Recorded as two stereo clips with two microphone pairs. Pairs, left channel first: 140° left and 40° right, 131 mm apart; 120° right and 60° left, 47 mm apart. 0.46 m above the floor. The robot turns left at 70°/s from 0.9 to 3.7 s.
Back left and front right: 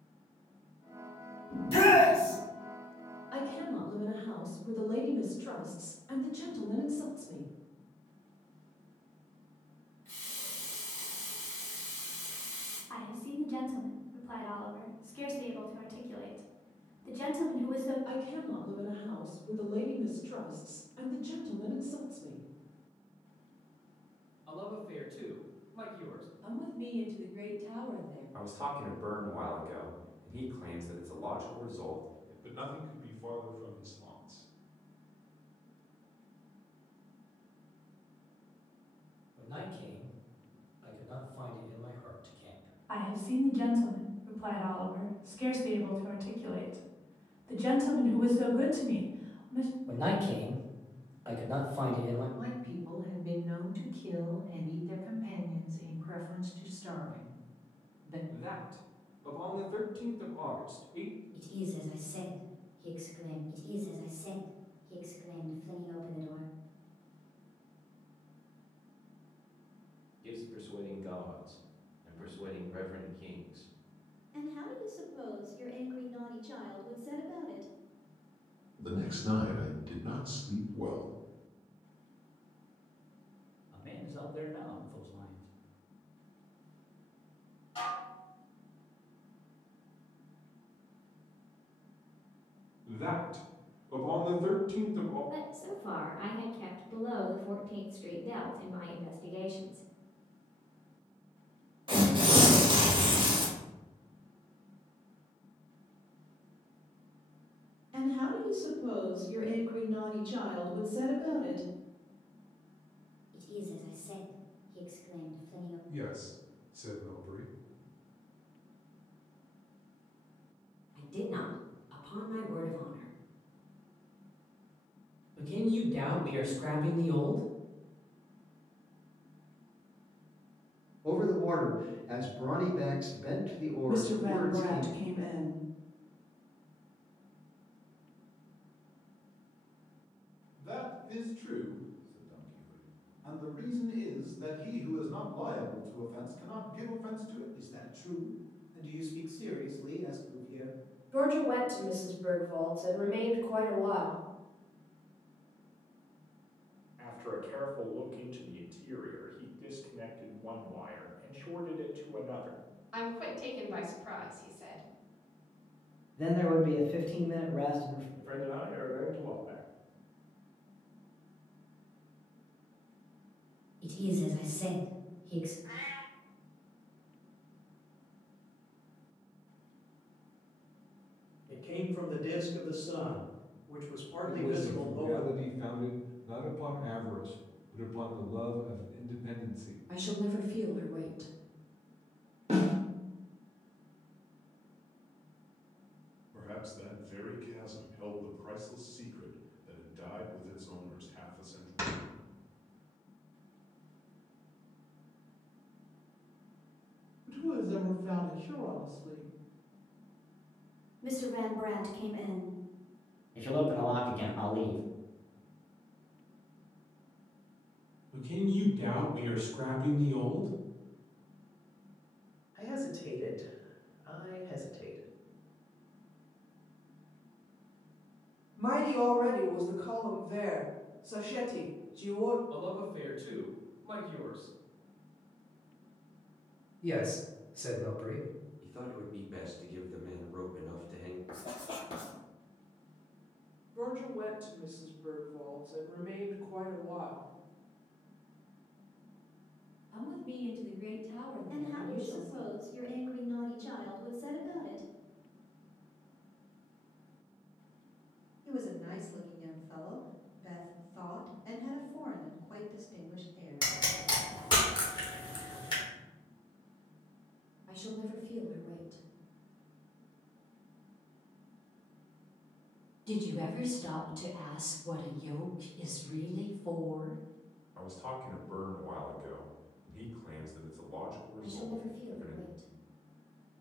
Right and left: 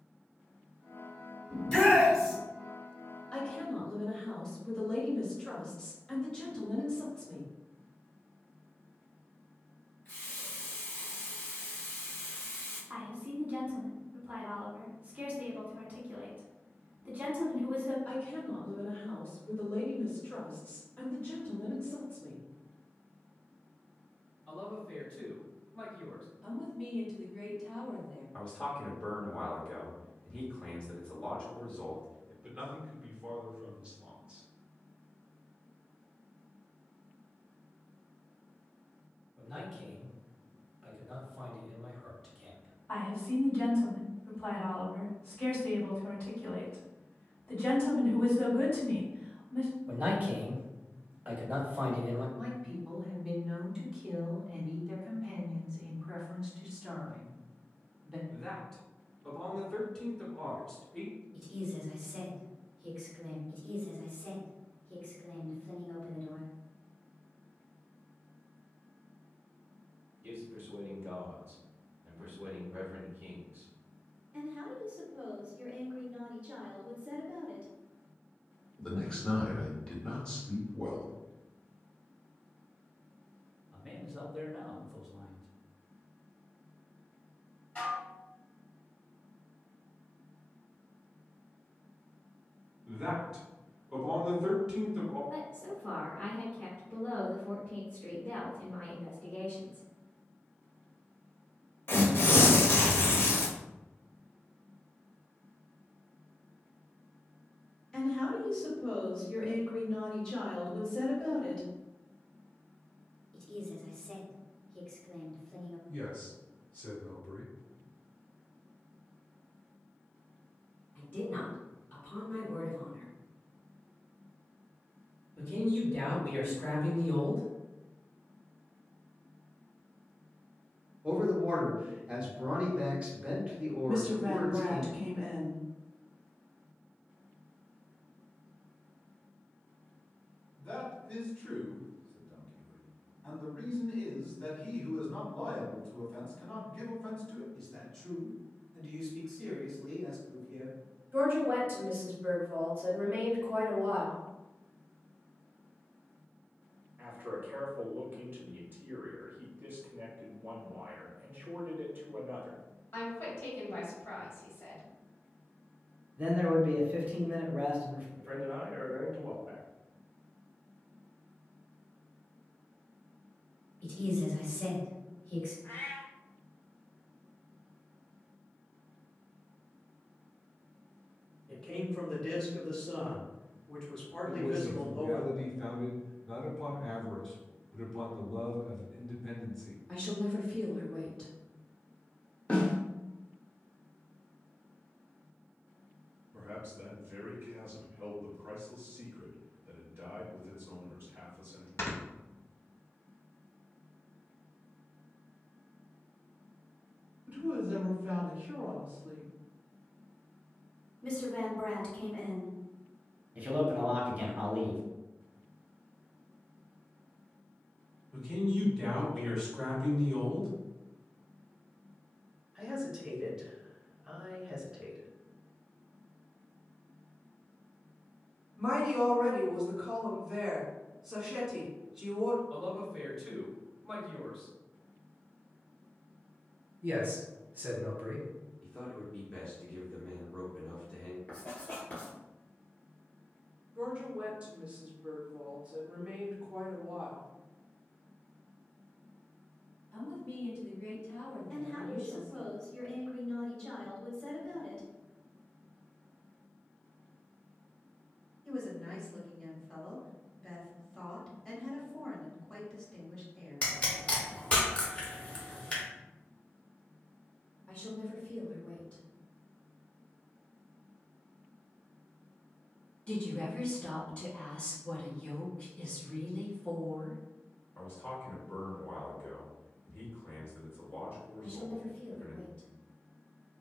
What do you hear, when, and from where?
1.5 s a shout: straight behind, 1.8 m; by 2.4 s 120° left, 1.8 m
3.3 s a woman speaking: 150° right, 1.1 m; by 7.5 s straight behind, 1.1 m
10.1 s a running tap: 150° right, 1.9 m
12.9 s a woman speaking: 80° left, 1.0 m
18.1 s a woman speaking: 165° right, 1.3 m
24.5 s a man speaking: 125° right, 1.4 m
26.4 s a woman speaking: 30° right, 0.9 m
28.3 s a man speaking: 85° right, 1.1 m
32.4 s a man speaking: 15° left, 1.0 m
39.4 s a man speaking: 40° right, 1.5 m
42.9 s a woman speaking: 160° right, 2.0 m
49.9 s a man speaking: 15° left, 1.5 m
52.4 s a woman speaking: straight ahead, 0.8 m
58.3 s a man speaking: 170° left, 1.3 m
61.3 s a woman speaking: 25° right, 1.4 m
63.5 s a woman speaking: 165° right, 1.9 m
70.2 s a man speaking: 45° left, 1.6 m
74.3 s a woman speaking: 40° left, 0.9 m
78.8 s a man speaking: 60° right, 1.1 m
83.7 s a man speaking: 145° left, 0.8 m
87.8 s dishes clattering: 175° right, 1.3 m
92.9 s a man speaking: 15° right, 1.5 m
95.3 s a woman speaking: 155° right, 1.1 m
101.9 s tearing paper: 90° right, 0.5 m
107.9 s a woman speaking: 55° right, 1.4 m
113.3 s a woman speaking: 170° left, 0.9 m
115.9 s a man speaking: 105° right, 1.7 m
121.0 s a woman speaking: 140° right, 1.4 m
125.4 s a man speaking: 135° right, 1.9 m
131.0 s a man speaking: 30° left, 1.1 m
133.9 s a woman speaking: 15° right, 1.7 m
140.6 s a man speaking: 170° right, 1.6 m
147.5 s a man speaking: 175° left, 1.4 m
151.1 s a woman speaking: 30° left, 1.6 m
157.0 s a man speaking: 35° left, 1.1 m
162.9 s a woman speaking: 125° right, 1.8 m
166.2 s a man speaking: 70° left, 0.8 m
168.2 s a man speaking: 5° right, 1.4 m
173.8 s a woman speaking: 145° right, 2.0 m
175.6 s a cat meowing: 95° right, 0.7 m
181.5 s a man speaking: 175° left, 1.0 m
184.2 s a man speaking: 170° left, 1.6 m
189.9 s a woman speaking: 80° right, 1.0 m
192.5 s a snare drum: 60° right, 0.9 m
196.3 s a man speaking: 45° left, 1.1 m
201.8 s snoring: 105° right, 0.7 m
207.3 s a woman speaking: 25° left, 1.6 m
211.0 s a woman speaking: 170° right, 1.5 m
213.3 s a man speaking: 75° left, 0.9 m
218.1 s a man speaking: 35° right, 1.4 m
222.6 s a woman speaking: 120° left, 0.8 m
228.6 s a woman speaking: 150° left, 1.2 m
232.5 s a man speaking: 45° right, 1.2 m
236.8 s a man speaking: 65° left, 1.0 m
238.6 s a man speaking: 135° right, 0.7 m
241.3 s writing: 175° right, 1.8 m
243.8 s a woman speaking: 30° left, 1.0 m
249.9 s a woman speaking: 140° right, 2.0 m
251.5 s a woman speaking: 170° right, 1.4 m
258.4 s a woman speaking: 175° right, 1.2 m
263.6 s a pop: 175° right, 0.9 m
267.7 s a woman speaking: 160° right, 1.4 m
273.1 s a woman speaking: 175° right, 1.8 m
277.8 s a man speaking: 125° right, 1.7 m
281.4 s a woman speaking: 175° right, 2.0 m